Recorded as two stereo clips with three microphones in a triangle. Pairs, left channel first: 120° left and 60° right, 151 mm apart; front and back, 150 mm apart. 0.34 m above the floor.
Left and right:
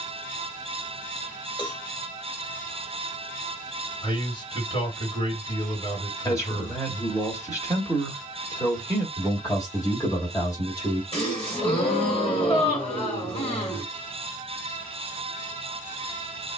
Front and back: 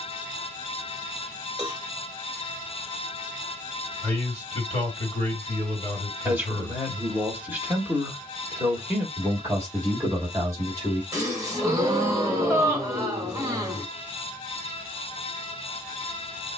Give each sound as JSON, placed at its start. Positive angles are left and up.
{"t": 1.6, "sound": "a cowbell", "azimuth_deg": 160, "distance_m": 1.5}
{"t": 4.0, "sound": "a man speaking", "azimuth_deg": 165, "distance_m": 2.0}
{"t": 6.2, "sound": "a man speaking", "azimuth_deg": 130, "distance_m": 1.3}
{"t": 9.2, "sound": "a man speaking", "azimuth_deg": 150, "distance_m": 1.6}
{"t": 11.1, "sound": "a gasp", "azimuth_deg": 125, "distance_m": 1.8}